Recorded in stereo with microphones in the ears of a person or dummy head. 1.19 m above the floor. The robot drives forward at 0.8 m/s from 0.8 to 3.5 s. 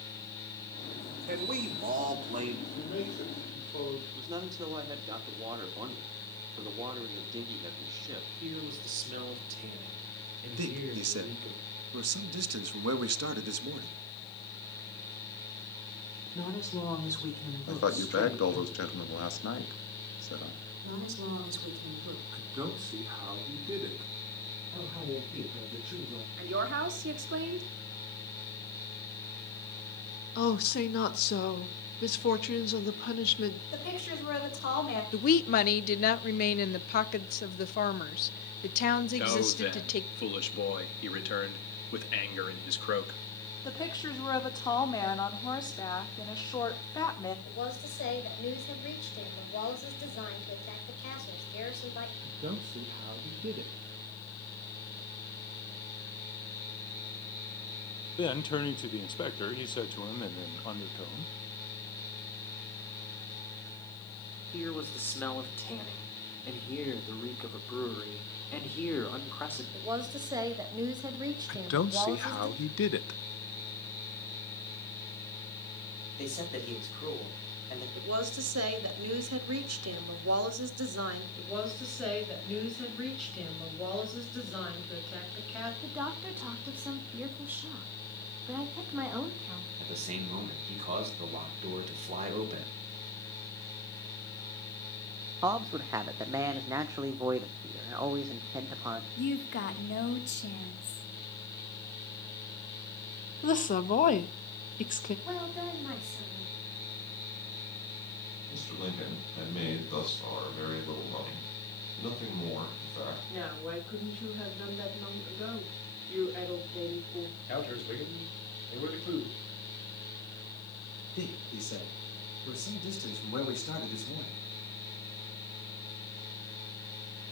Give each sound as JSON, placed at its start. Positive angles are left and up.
{"t": 1.3, "sound": "a man speaking", "side_deg": -50, "distance_m": 2.0}
{"t": 2.7, "sound": "a man speaking", "side_deg": 45, "distance_m": 3.5}
{"t": 4.2, "sound": "a man speaking", "side_deg": -20, "distance_m": 2.5}
{"t": 8.4, "sound": "a man speaking", "side_deg": -45, "distance_m": 3.0}
{"t": 10.6, "sound": "a man speaking", "side_deg": -75, "distance_m": 1.5}
{"t": 16.3, "sound": "a woman speaking", "side_deg": 15, "distance_m": 3.5}
{"t": 17.7, "sound": "a man speaking", "side_deg": 75, "distance_m": 1.7}
{"t": 20.8, "sound": "a woman speaking", "side_deg": -65, "distance_m": 4.5}
{"t": 22.3, "sound": "a man speaking", "side_deg": -20, "distance_m": 2.5}
{"t": 24.7, "sound": "a man speaking", "side_deg": -5, "distance_m": 8.5}
{"t": 26.4, "sound": "a woman speaking", "side_deg": -60, "distance_m": 2.5}
{"t": 30.4, "sound": "a woman speaking", "side_deg": 55, "distance_m": 1.4}
{"t": 33.7, "sound": "a woman speaking", "side_deg": 55, "distance_m": 5.0}
{"t": 35.1, "sound": "a woman speaking", "side_deg": 50, "distance_m": 0.8}
{"t": 39.2, "sound": "a man speaking", "side_deg": 60, "distance_m": 1.8}
{"t": 43.6, "sound": "a woman speaking", "side_deg": 20, "distance_m": 2.5}
{"t": 47.5, "sound": "a woman speaking", "side_deg": 65, "distance_m": 5.0}
{"t": 52.2, "sound": "a man speaking", "side_deg": -40, "distance_m": 1.3}
{"t": 58.2, "sound": "a man speaking", "side_deg": 25, "distance_m": 0.6}
{"t": 64.5, "sound": "a man speaking", "side_deg": 10, "distance_m": 2.5}
{"t": 69.7, "sound": "a woman speaking", "side_deg": -20, "distance_m": 1.8}
{"t": 71.5, "sound": "a man speaking", "side_deg": 70, "distance_m": 0.8}
{"t": 76.2, "sound": "a man speaking", "side_deg": 40, "distance_m": 7.0}
{"t": 78.0, "sound": "a woman speaking", "side_deg": -80, "distance_m": 2.5}
{"t": 81.4, "sound": "a woman speaking", "side_deg": 5, "distance_m": 9.0}
{"t": 85.8, "sound": "a woman speaking", "side_deg": -10, "distance_m": 1.7}
{"t": 89.8, "sound": "a man speaking", "side_deg": -35, "distance_m": 4.5}
{"t": 95.4, "sound": "a man speaking", "side_deg": -15, "distance_m": 0.7}
{"t": 99.2, "sound": "a woman speaking", "side_deg": 55, "distance_m": 2.0}
{"t": 103.4, "sound": "a woman speaking", "side_deg": 40, "distance_m": 1.0}
{"t": 105.2, "sound": "a woman speaking", "side_deg": 5, "distance_m": 9.0}
{"t": 108.5, "sound": "a man speaking", "side_deg": 35, "distance_m": 7.0}
{"t": 113.3, "sound": "a woman speaking", "side_deg": 10, "distance_m": 9.5}
{"t": 117.5, "sound": "a man speaking", "side_deg": 50, "distance_m": 7.0}
{"t": 121.2, "sound": "a man speaking", "side_deg": 60, "distance_m": 5.0}